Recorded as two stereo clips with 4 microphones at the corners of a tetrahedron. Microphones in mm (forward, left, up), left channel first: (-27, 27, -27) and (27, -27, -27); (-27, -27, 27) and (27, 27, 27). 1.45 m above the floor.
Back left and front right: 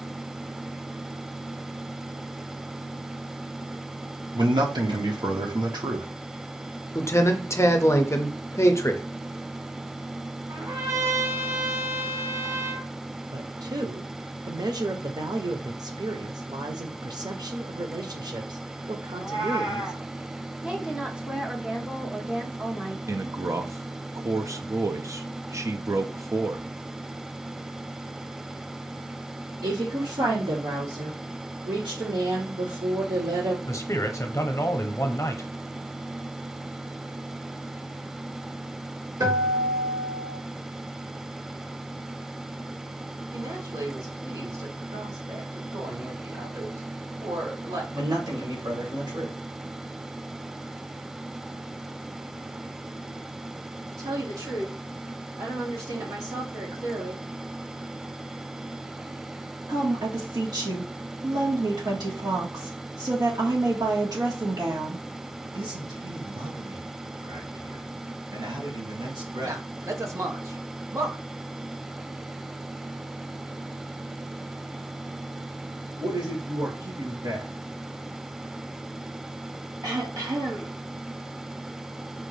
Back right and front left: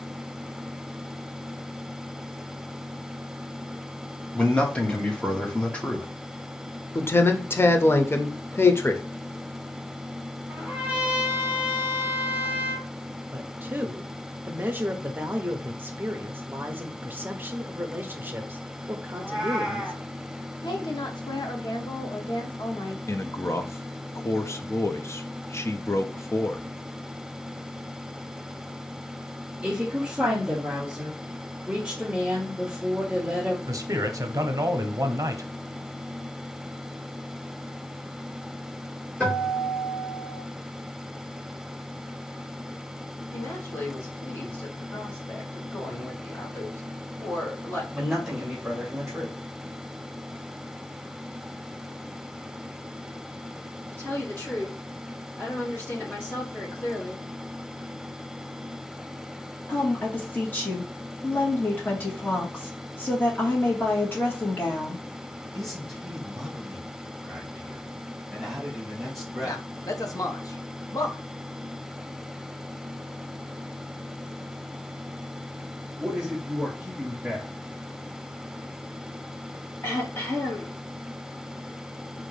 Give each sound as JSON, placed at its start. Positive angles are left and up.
{"t": 4.3, "sound": "a man speaking", "azimuth_deg": -60, "distance_m": 1.2}
{"t": 7.0, "sound": "a man speaking", "azimuth_deg": 175, "distance_m": 0.5}
{"t": 10.5, "sound": "a trumpet", "azimuth_deg": -25, "distance_m": 1.6}
{"t": 13.3, "sound": "a man speaking", "azimuth_deg": -20, "distance_m": 0.7}
{"t": 19.1, "sound": "a cat meowing", "azimuth_deg": -50, "distance_m": 2.0}
{"t": 20.6, "sound": "a woman speaking", "azimuth_deg": -120, "distance_m": 1.0}
{"t": 23.1, "sound": "a man speaking", "azimuth_deg": -85, "distance_m": 0.5}
{"t": 29.6, "sound": "a woman speaking", "azimuth_deg": -35, "distance_m": 3.0}
{"t": 33.7, "sound": "a man speaking", "azimuth_deg": 90, "distance_m": 0.7}
{"t": 39.2, "sound": "a guitar", "azimuth_deg": -60, "distance_m": 2.0}
{"t": 43.3, "sound": "a woman speaking", "azimuth_deg": -75, "distance_m": 2.5}
{"t": 47.9, "sound": "a man speaking", "azimuth_deg": -45, "distance_m": 1.9}
{"t": 53.9, "sound": "a woman speaking", "azimuth_deg": -70, "distance_m": 2.0}
{"t": 59.7, "sound": "a woman speaking", "azimuth_deg": -70, "distance_m": 1.6}
{"t": 65.5, "sound": "a man speaking", "azimuth_deg": -45, "distance_m": 2.0}
{"t": 69.4, "sound": "a man speaking", "azimuth_deg": -90, "distance_m": 0.8}
{"t": 76.0, "sound": "a man speaking", "azimuth_deg": -40, "distance_m": 3.0}
{"t": 79.8, "sound": "throat clearing", "azimuth_deg": -75, "distance_m": 1.7}